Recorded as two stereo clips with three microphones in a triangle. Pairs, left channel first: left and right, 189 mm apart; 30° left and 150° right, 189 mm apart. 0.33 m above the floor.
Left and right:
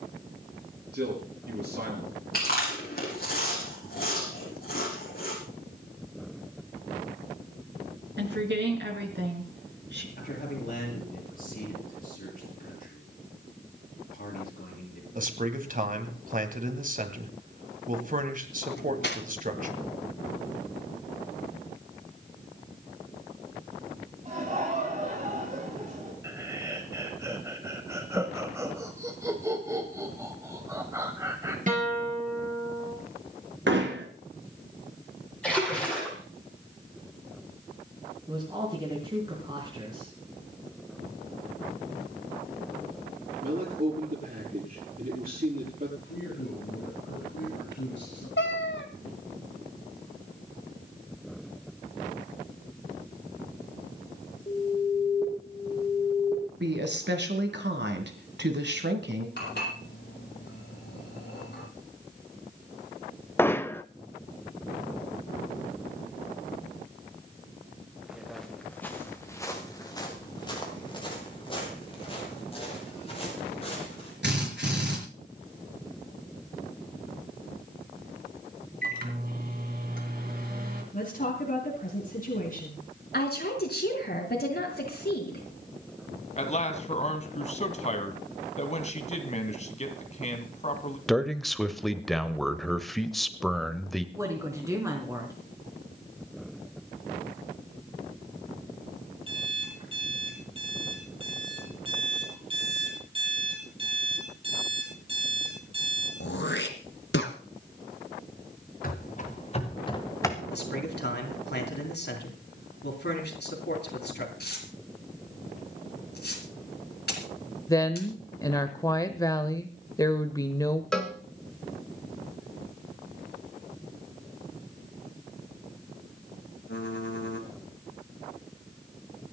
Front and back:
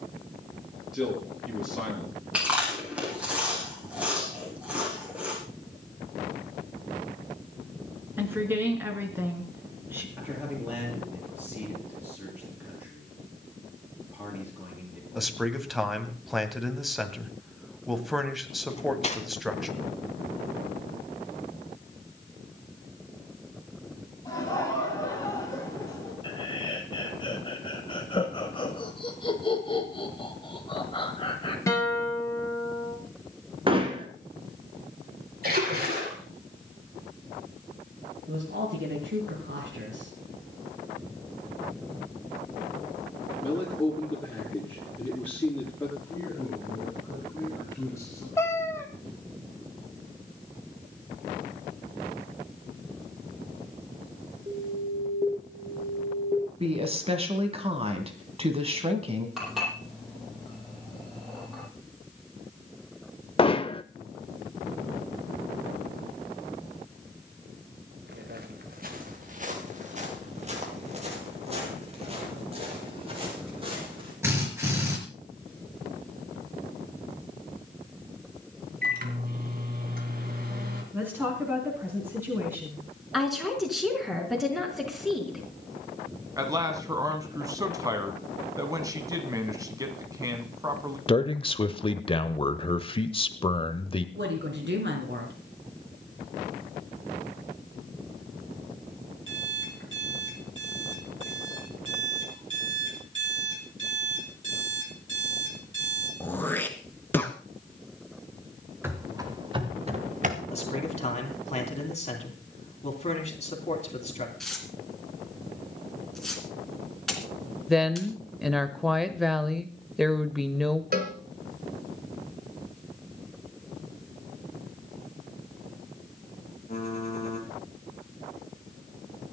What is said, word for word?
Still he was silent. And forgetting everything, she... After having landed, they proceeded to search the country. Parties going in different... A sprig of thyme planted in the center will furnish support for the structure. It was altogether too preposterous. Melek opened the package, and it was seen that but fear no more earthly or human society. Be especially kind to the shrinking. Let's talk about the present situation. I tried to cheer her, but did not succeed. At last, her arms grew so tired that when she did manage to get the can properly... Darting swiftly downward, her feet spurned the... What are you going to do, my lord? A sprig of thyme planted in the center will furnish supports for the structure. Then, in our quiet valley, there would be no...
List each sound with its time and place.
0.9 s a man speaking: 65° right, 7.5 m
2.3 s chewing: 125° left, 7 m
8.2 s a woman speaking: 70° right, 4 m
10.2 s a man speaking: 130° left, 8 m
15.2 s a man speaking: 60° right, 2 m
18.7 s cutlery clinking: 80° left, 1.4 m
24.2 s laughter: 40° right, 7.5 m
26.2 s laughter: 20° right, 1.5 m
31.7 s a guitar: 45° right, 5 m
33.7 s hammering: 85° right, 2.5 m
35.4 s a splash: 175° left, 7 m
38.3 s a man speaking: 155° right, 4.5 m
43.4 s a man speaking: 50° right, 8.5 m
46.0 s a man speaking: 110° left, 10 m
48.4 s a cat meowing: 105° left, 1.4 m
54.5 s an alarm: 160° left, 7.5 m
56.6 s a woman speaking: 95° right, 2 m
59.4 s dishes clattering: 120° left, 8.5 m
63.4 s hammering: 25° left, 0.6 m
68.0 s footsteps: 175° right, 1.9 m; by 74.1 s 150° left, 9 m
74.2 s a drill: 75° right, 6.5 m
78.8 s a microwave: 120° right, 2.5 m
80.9 s a woman speaking: 130° left, 3.5 m
83.1 s a woman speaking: 120° left, 4.5 m
86.4 s a man speaking: 140° left, 2 m
91.1 s a man speaking: straight ahead, 1.1 m
94.2 s a woman speaking: 165° right, 4 m
99.3 s an alarm clock: 150° right, 6.5 m
106.2 s throat clearing: 110° left, 1.5 m
108.8 s running footsteps: 135° left, 2.5 m; by 110.4 s 170° left, 2 m
110.5 s a man speaking: 80° left, 3.5 m
114.4 s tearing paper: 120° left, 3.5 m
117.7 s a woman speaking: 125° left, 1.0 m
120.9 s a cowbell: 175° left, 1.9 m
126.7 s typing on a keyboard: 80° left, 3 m